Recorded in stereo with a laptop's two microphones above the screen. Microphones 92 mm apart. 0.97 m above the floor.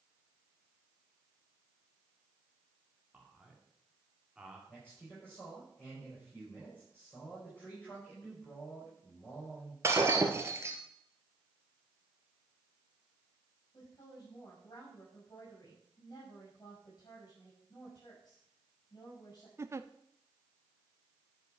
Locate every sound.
3.1 s a man speaking: 10° right (ahead or behind), 2.0 m
4.7 s a man speaking: 15° left (ahead or behind), 5 m
9.8 s breaking glass: 30° right (ahead or behind), 1.3 m
13.7 s a woman speaking: 40° left (ahead or behind), 5.5 m
19.6 s a giggle: 30° right (ahead or behind), 0.6 m